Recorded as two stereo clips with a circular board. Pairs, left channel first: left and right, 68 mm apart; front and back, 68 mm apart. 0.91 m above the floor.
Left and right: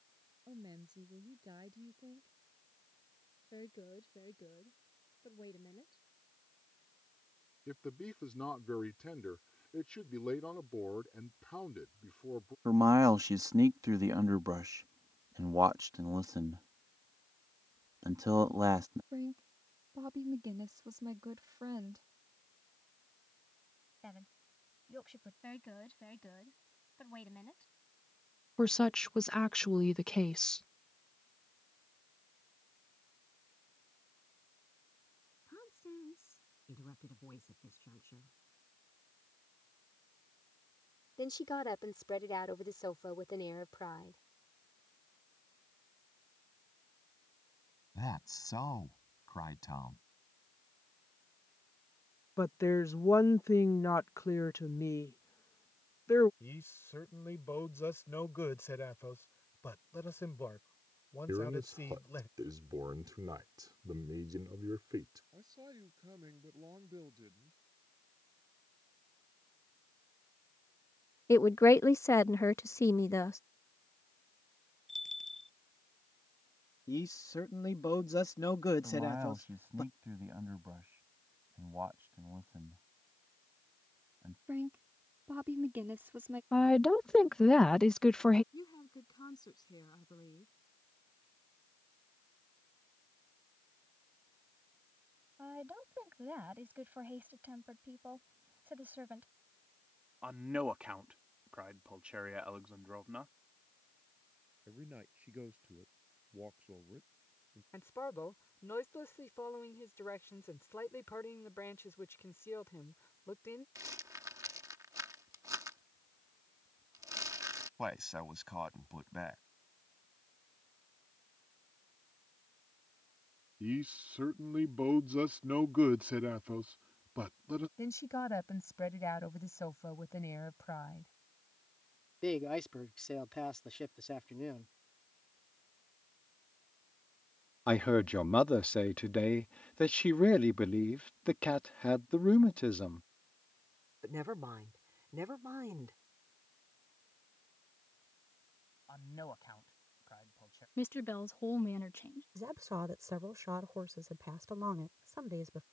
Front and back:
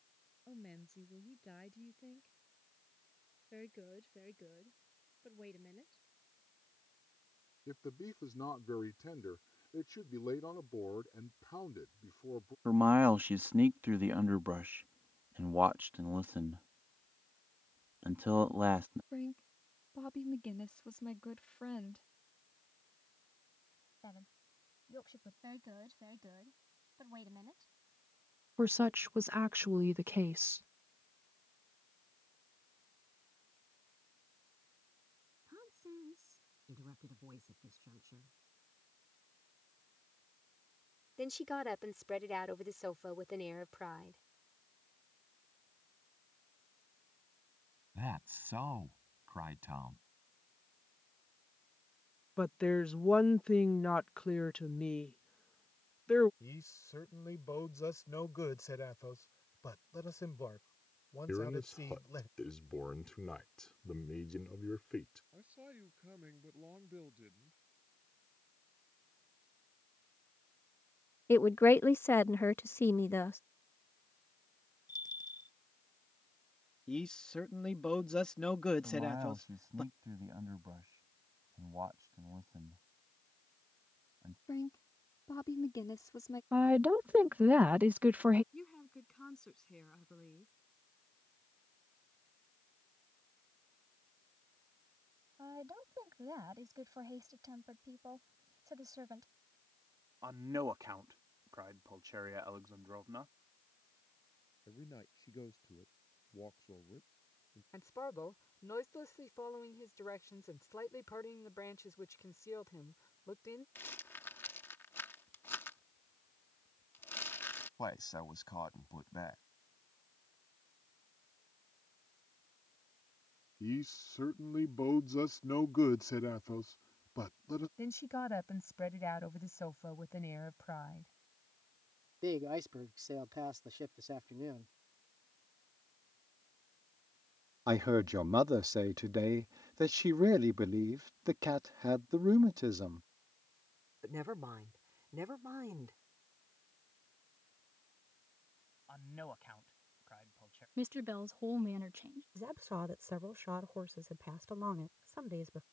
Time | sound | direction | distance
0.5 | a woman speaking | 85° right | ?
3.5 | a woman speaking | 85° left | ?
7.7 | a man speaking | 15° left | ?
12.7 | a man speaking | 120° right | ?
19.1 | a woman speaking | 75° right | ?
24.0 | a woman speaking | 5° right | ?
25.4 | a woman speaking | 165° left | ?
28.6 | a woman speaking | 165° left | ?
35.5 | a woman speaking | 140° left | ?
41.2 | a woman speaking | 90° left | ?
48.0 | a man speaking | 120° left | ?
52.4 | a woman speaking | 70° left | ?
56.4 | a man speaking | 35° left | ?
61.3 | a man speaking | 80° right | ?
65.3 | a man speaking | 110° right | ?
71.3 | a woman speaking | 50° left | ?
74.9 | a bell | straight ahead | ?
76.9 | a man speaking | 75° left | ?
78.8 | a man speaking | 150° right | ?
84.5 | a woman speaking | 30° right | ?
86.5 | a woman speaking | 155° left | ?
88.5 | a woman speaking | 80° left | ?
95.4 | a woman speaking | 155° right | ?
100.2 | a man speaking | 165° right | ?
104.7 | a man speaking | 20° right | ?
107.7 | a man speaking | 40° left | ?
113.8 | a rattle | 55° right | ?
117.8 | a man speaking | 5° right | ?
123.6 | a man speaking | 25° right | ?
127.8 | a woman speaking | 45° left | ?
132.2 | a man speaking | 170° left | ?
137.7 | a man speaking | 160° left | ?
144.0 | a woman speaking | 135° right | ?
148.9 | a man speaking | 70° left | ?
150.8 | a woman speaking | 135° left | ?
152.3 | a woman speaking | 130° right | ?